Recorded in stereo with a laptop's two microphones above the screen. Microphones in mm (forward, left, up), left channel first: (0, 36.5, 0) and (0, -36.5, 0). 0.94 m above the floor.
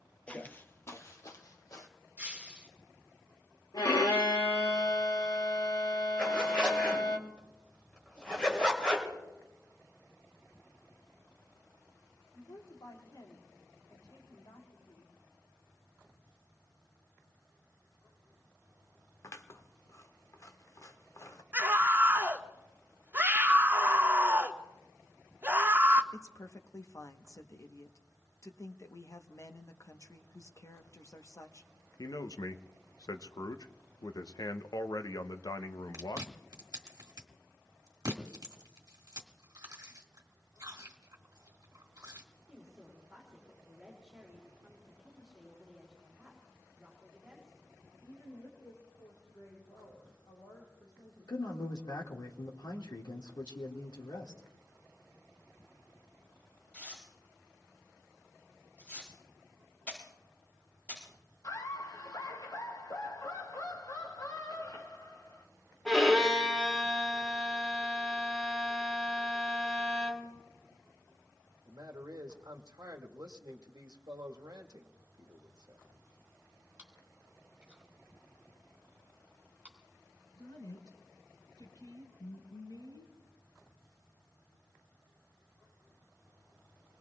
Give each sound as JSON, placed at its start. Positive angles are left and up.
{"t": 0.3, "sound": "footsteps", "side_deg": 20, "distance_m": 0.9}
{"t": 2.2, "sound": "breaking glass", "side_deg": -20, "distance_m": 4.5}
{"t": 3.7, "sound": "a violin", "side_deg": 65, "distance_m": 1.8}
{"t": 6.2, "sound": "a zipper", "side_deg": 15, "distance_m": 3.5}
{"t": 12.3, "sound": "a woman speaking", "side_deg": 65, "distance_m": 3.0}
{"t": 19.2, "sound": "scissors", "side_deg": 45, "distance_m": 0.7}
{"t": 21.5, "sound": "a scream", "side_deg": -30, "distance_m": 1.3}
{"t": 26.1, "sound": "a woman speaking", "side_deg": 45, "distance_m": 0.9}
{"t": 32.0, "sound": "a man speaking", "side_deg": 55, "distance_m": 0.7}
{"t": 35.9, "sound": "chewing", "side_deg": -60, "distance_m": 1.7}
{"t": 42.5, "sound": "a woman speaking", "side_deg": -10, "distance_m": 3.5}
{"t": 48.0, "sound": "a woman speaking", "side_deg": 55, "distance_m": 5.0}
{"t": 51.3, "sound": "a man speaking", "side_deg": 65, "distance_m": 1.8}
{"t": 56.7, "sound": "tearing paper", "side_deg": 20, "distance_m": 7.0}
{"t": 61.4, "sound": "laughter", "side_deg": 50, "distance_m": 1.2}
{"t": 65.8, "sound": "a violin", "side_deg": 5, "distance_m": 1.7}
{"t": 71.7, "sound": "a man speaking", "side_deg": -65, "distance_m": 1.4}
{"t": 76.8, "sound": "chewing", "side_deg": -20, "distance_m": 3.0}
{"t": 80.3, "sound": "a woman speaking", "side_deg": 70, "distance_m": 4.0}